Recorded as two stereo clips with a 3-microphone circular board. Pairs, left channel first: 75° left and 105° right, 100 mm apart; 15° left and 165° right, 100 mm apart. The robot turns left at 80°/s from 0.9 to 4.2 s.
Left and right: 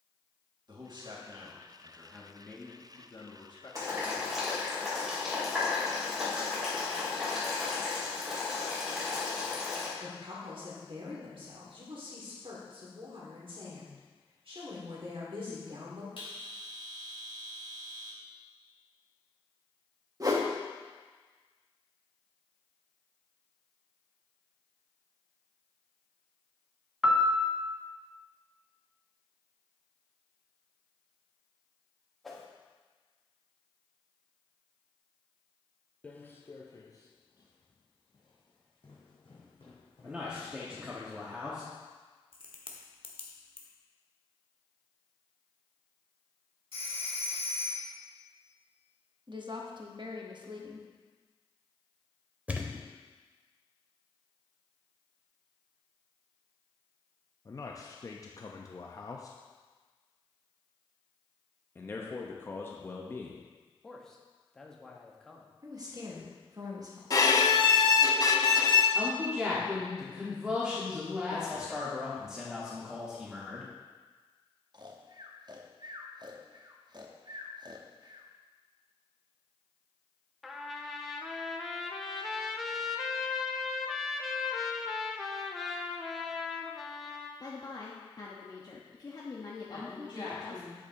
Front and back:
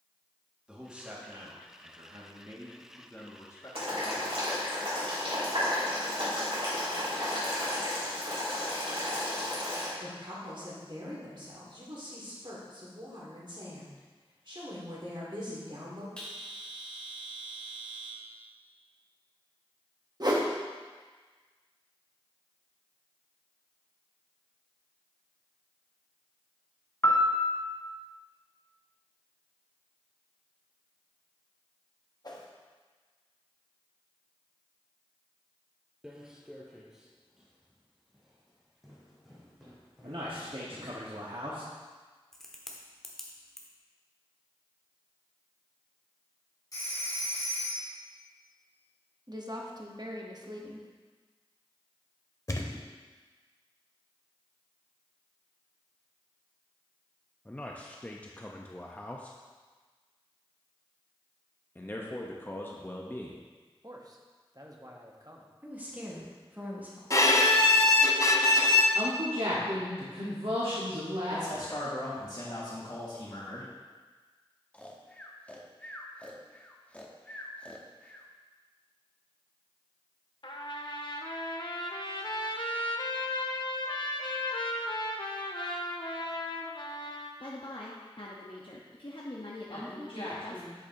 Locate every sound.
0.7 s a man speaking: 85° right, 1.5 m; by 4.5 s 10° left, 1.5 m
3.8 s boiling: 155° right, 3 m; by 9.9 s 170° left, 3 m
10.0 s a woman speaking: 130° right, 1.7 m
16.2 s a bell: 95° left, 2 m
20.2 s a whoosh: 140° right, 0.9 m
27.0 s a piano: 30° right, 0.7 m
32.2 s a whoosh: 15° right, 1.0 m
36.0 s footsteps: 125° left, 0.7 m; by 40.9 s 110° left, 3.5 m
40.0 s a man speaking: straight behind, 1.1 m
42.3 s a crack: 100° left, 1.1 m
46.7 s a phone ringing: 65° left, 3 m
49.3 s a woman speaking: 130° right, 0.9 m
52.5 s a thud: 30° right, 0.7 m
57.5 s a man speaking: 80° left, 0.5 m
61.8 s a man speaking: 45° left, 0.7 m
63.8 s a man speaking: 160° left, 0.9 m
65.6 s a woman speaking: 100° right, 1.1 m
67.1 s a violin: 50° left, 0.7 m
69.0 s a woman speaking: 175° left, 1.2 m
71.3 s a man speaking: 25° right, 2 m
74.7 s snoring: 60° right, 0.7 m
80.4 s a trumpet: 15° right, 0.6 m
87.4 s a woman speaking: 30° left, 0.8 m
89.7 s a woman speaking: 40° left, 3 m